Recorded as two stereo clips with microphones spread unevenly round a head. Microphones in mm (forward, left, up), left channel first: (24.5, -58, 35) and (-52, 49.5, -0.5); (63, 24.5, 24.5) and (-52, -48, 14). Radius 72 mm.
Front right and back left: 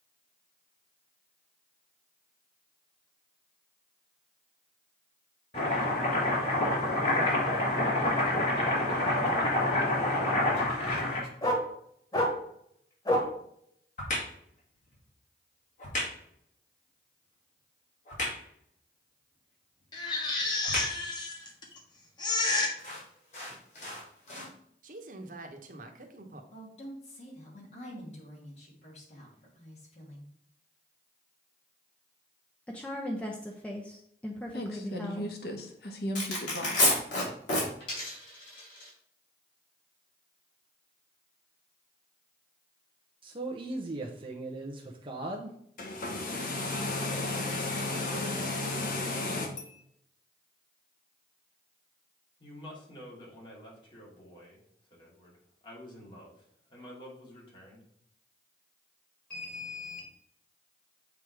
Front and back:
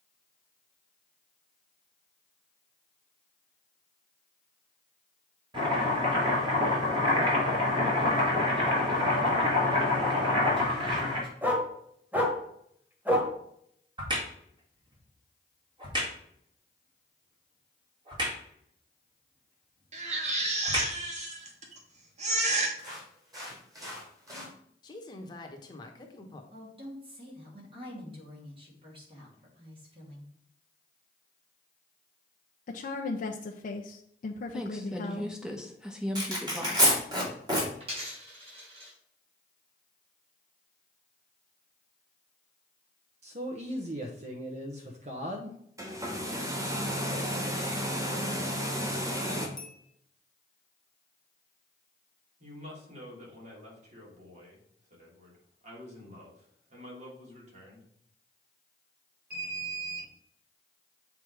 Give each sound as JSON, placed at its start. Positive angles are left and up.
{"t": 5.5, "sound": "chopping", "azimuth_deg": -90, "distance_m": 3.5}
{"t": 11.4, "sound": "a dog barking", "azimuth_deg": -70, "distance_m": 1.2}
{"t": 14.0, "sound": "a crack", "azimuth_deg": -90, "distance_m": 2.5}
{"t": 19.9, "sound": "a baby crying", "azimuth_deg": -105, "distance_m": 1.3}
{"t": 22.8, "sound": "footsteps", "azimuth_deg": -85, "distance_m": 4.0}
{"t": 24.8, "sound": "a woman speaking", "azimuth_deg": 95, "distance_m": 1.0}
{"t": 26.5, "sound": "a woman speaking", "azimuth_deg": -100, "distance_m": 3.0}
{"t": 32.7, "sound": "a woman speaking", "azimuth_deg": 35, "distance_m": 0.7}
{"t": 34.5, "sound": "a woman speaking", "azimuth_deg": -65, "distance_m": 1.2}
{"t": 36.1, "sound": "tearing paper", "azimuth_deg": -85, "distance_m": 3.0}
{"t": 37.8, "sound": "a dropped coin", "azimuth_deg": -100, "distance_m": 3.5}
{"t": 43.2, "sound": "a man speaking", "azimuth_deg": 170, "distance_m": 0.9}
{"t": 45.8, "sound": "a hair dryer", "azimuth_deg": -85, "distance_m": 1.3}
{"t": 49.6, "sound": "a bell", "azimuth_deg": -25, "distance_m": 1.5}
{"t": 52.4, "sound": "a woman speaking", "azimuth_deg": -110, "distance_m": 2.5}
{"t": 59.3, "sound": "an alarm", "azimuth_deg": -135, "distance_m": 2.5}